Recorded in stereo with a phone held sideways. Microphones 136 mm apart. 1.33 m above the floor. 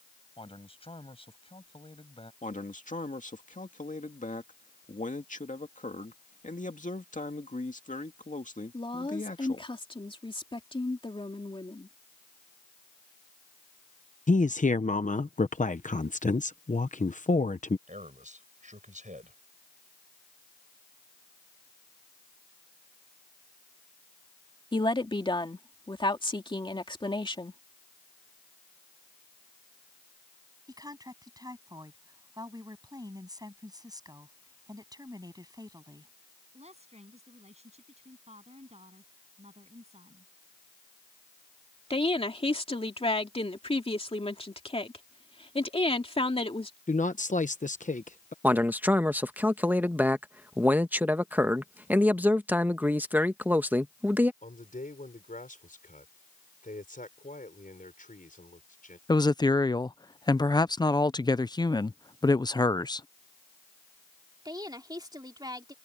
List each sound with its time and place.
0.4 s a man speaking: 45° left (ahead or behind)
2.4 s a man speaking: 70° left (ahead or behind)
8.7 s a woman speaking: 40° left (ahead or behind)
14.3 s a woman speaking: 70° left (ahead or behind)
17.9 s a man speaking: 65° right (ahead or behind)
24.7 s a woman speaking: 35° left (ahead or behind)
30.7 s a woman speaking: 30° right (ahead or behind)
36.5 s a woman speaking: 55° right (ahead or behind)
41.9 s a woman speaking: 45° left (ahead or behind)
46.9 s a man speaking: 70° left (ahead or behind)
48.4 s a man speaking: 10° right (ahead or behind)
54.4 s a man speaking: 85° left
59.1 s a woman speaking: 30° left (ahead or behind)
64.5 s a woman speaking: 30° right (ahead or behind)